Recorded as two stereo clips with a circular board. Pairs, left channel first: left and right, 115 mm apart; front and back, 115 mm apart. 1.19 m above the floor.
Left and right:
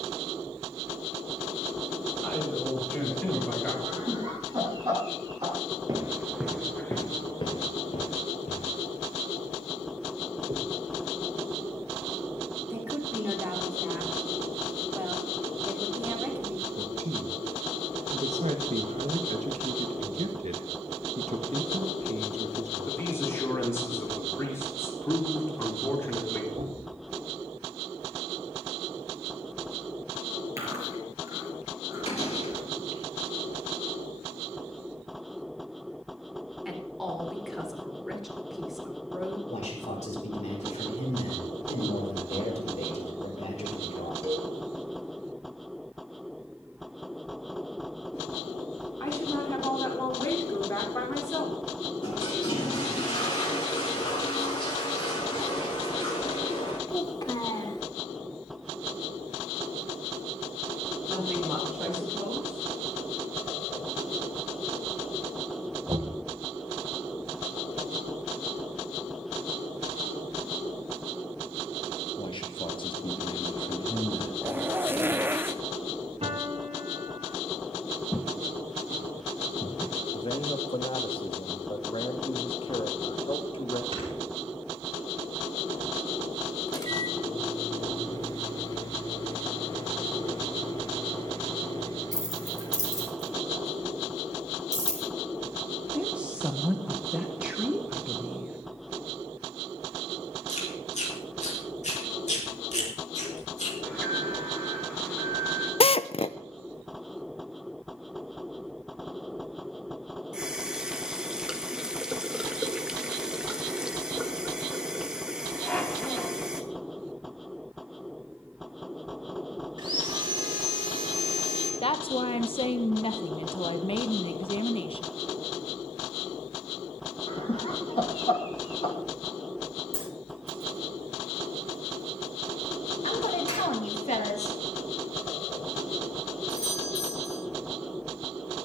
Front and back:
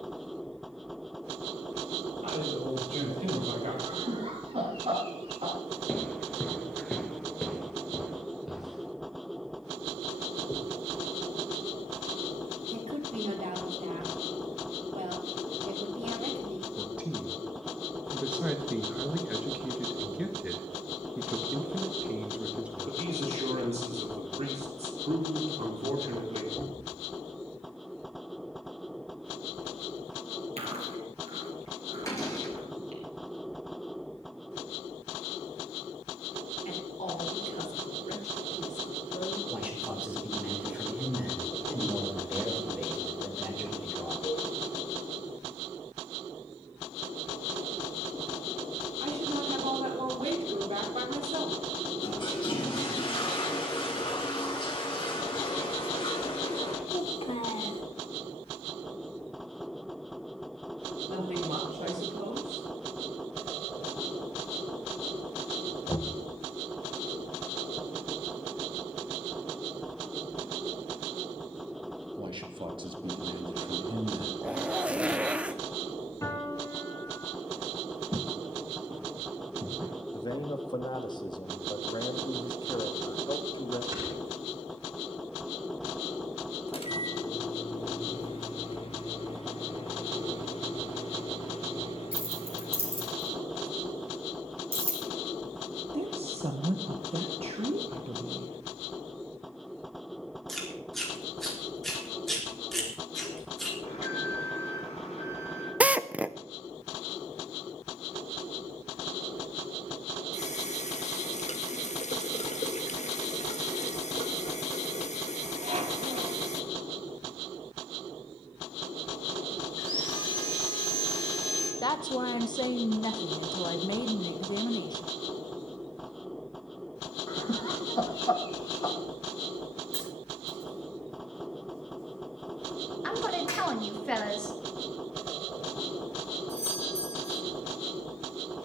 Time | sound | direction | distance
2.2 | a man speaking | 170° left | 7 m
3.9 | laughter | 150° right | 9.5 m
5.9 | footsteps | 75° right | 1.3 m
10.5 | a dropped coin | 70° right | 2 m
12.7 | a woman speaking | 160° right | 3 m
16.8 | a man speaking | 100° right | 1.2 m
22.9 | a man speaking | 160° left | 3.5 m
26.5 | knocking | 80° right | 2 m
30.6 | chewing | 155° right | 5 m
32.1 | a cupboard door | 65° left | 5 m
36.6 | a woman speaking | straight ahead | 3 m
39.5 | a man speaking | 100° left | 5 m
44.2 | a cowbell | 30° right | 3 m
49.0 | a woman speaking | 155° left | 4 m
52.0 | a toilet flushing | 45° left | 8 m
56.9 | a child speaking | 35° left | 2 m
61.1 | a woman speaking | 175° right | 3.5 m
65.9 | knocking | 55° right | 0.9 m
72.2 | a man speaking | 135° left | 1.8 m
74.4 | a zipper | 120° right | 0.6 m
76.2 | a piano | 65° right | 3 m
78.1 | footsteps | 175° right | 1.6 m
80.1 | a man speaking | 50° left | 1.5 m
83.9 | snoring | 130° right | 5 m
86.7 | a microwave | 35° left | 1.7 m
92.1 | keys jangling | 145° right | 4 m
95.9 | a woman speaking | 170° right | 1.1 m
100.5 | chewing | 90° left | 4 m
103.8 | an alarm | 15° left | 8.5 m
105.8 | a drill | 105° left | 0.5 m
110.3 | a running tap | 5° right | 1.1 m
115.6 | a squeak | 170° left | 1.3 m
119.8 | sawing | 40° right | 3 m
121.8 | a woman speaking | 55° left | 0.6 m
127.3 | laughter | 55° left | 1.8 m
129.9 | a dropped coin | 60° left | 9 m
133.0 | a woman speaking | 85° left | 2 m
136.5 | a doorbell | 30° left | 7.5 m